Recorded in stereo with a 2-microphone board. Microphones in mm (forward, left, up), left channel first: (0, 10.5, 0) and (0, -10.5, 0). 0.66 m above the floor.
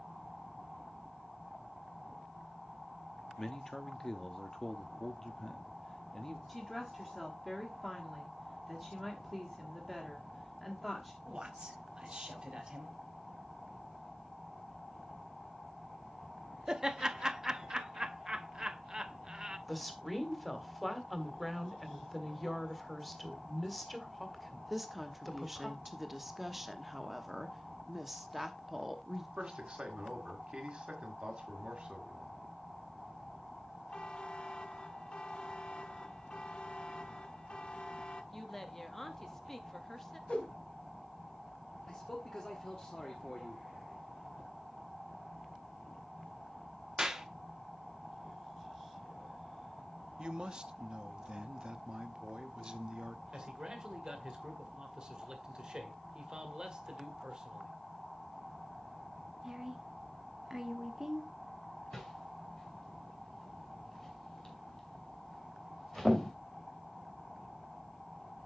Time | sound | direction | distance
3.4 | a man speaking | 30° left (ahead or behind) | 1.2 m
6.5 | a woman speaking | 5° left (ahead or behind) | 1.6 m
11.2 | a man speaking | 50° right (ahead or behind) | 1.8 m
16.7 | laughter | 30° right (ahead or behind) | 0.6 m
19.7 | a woman speaking | centre (ahead or behind) | 1.7 m
24.7 | a woman speaking | 10° right (ahead or behind) | 1.1 m
29.4 | a man speaking | 55° right (ahead or behind) | 2 m
33.9 | a buzzer | 55° left (ahead or behind) | 0.9 m
38.3 | a woman speaking | 25° left (ahead or behind) | 1.0 m
40.3 | a whoosh | 85° left | 1.7 m
41.9 | a man speaking | 40° left (ahead or behind) | 1.6 m
47.0 | a clap | 30° right (ahead or behind) | 0.8 m
50.2 | a man speaking | 40° right (ahead or behind) | 0.8 m
53.3 | a man speaking | 35° right (ahead or behind) | 1.9 m
59.4 | a woman speaking | 20° right (ahead or behind) | 1.2 m
61.9 | a whoosh | 20° left (ahead or behind) | 2.5 m